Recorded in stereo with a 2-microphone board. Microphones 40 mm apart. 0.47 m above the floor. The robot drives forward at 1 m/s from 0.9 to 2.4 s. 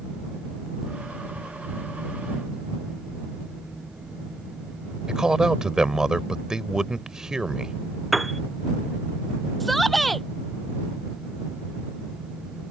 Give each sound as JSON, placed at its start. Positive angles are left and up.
{"t": 5.1, "sound": "a man speaking", "side_deg": -20}
{"t": 8.1, "sound": "a piano", "side_deg": -5}
{"t": 9.6, "sound": "a shout", "side_deg": 0}